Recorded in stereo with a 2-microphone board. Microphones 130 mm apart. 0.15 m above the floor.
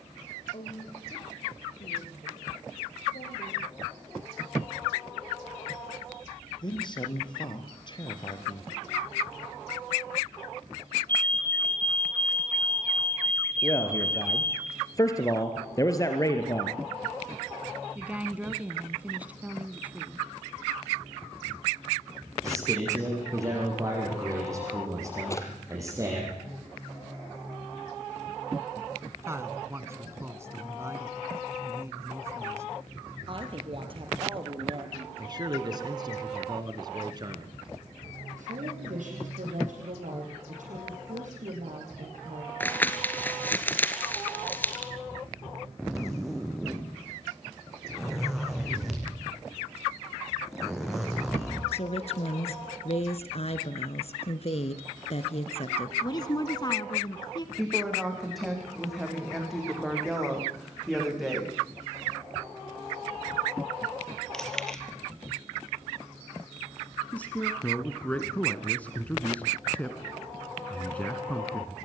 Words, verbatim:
This sudden thought terrified me. Well, he replied, first of all, there was that raid upon it. The gang drove in and finished felling the tree. Let's get into it, the general inquired with great disapproval in his tone, and stared. Kyle at once repulsed and invited, remained motionless. I think we ought to have all the American. And surely this instinct with the dog is very charming. All conditions for vegetable life which make the first the amount of carbon. Sir Richmond's raised eyebrows conveyed that he accepted. What is more desirable than a clear... People are not content with having emptied the Bargello the other day. The Scarecrow with great politeness introduced Pip and Jack Pumpkin.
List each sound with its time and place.
0.5 s a woman speaking: 55° left (ahead or behind), 3.5 m; by 3.7 s 80° left, 7 m
6.6 s a man speaking: 35° left (ahead or behind), 3 m
11.1 s a fire alarm: 35° right (ahead or behind), 3 m
13.6 s a man speaking: 25° left (ahead or behind), 2.5 m
17.9 s a woman speaking: 10° right (ahead or behind), 1.3 m
22.4 s a man speaking: 25° right (ahead or behind), 7 m
25.3 s a drawer: 20° left (ahead or behind), 2 m
29.2 s a man speaking: 20° right (ahead or behind), 1.3 m
33.3 s a woman speaking: 40° right (ahead or behind), 4 m
35.2 s a man speaking: 30° right (ahead or behind), 2.5 m
38.4 s a woman speaking: 75° right (ahead or behind), 6 m
42.6 s crumpling: 15° left (ahead or behind), 1.6 m
45.8 s a zipper: centre (ahead or behind), 4 m
51.7 s a woman speaking: 55° left (ahead or behind), 1.7 m
56.0 s a woman speaking: 35° left (ahead or behind), 1.2 m
57.5 s a woman speaking: centre (ahead or behind), 8 m
64.3 s chewing: 5° left (ahead or behind), 1.9 m
67.1 s a man speaking: 10° left (ahead or behind), 1.4 m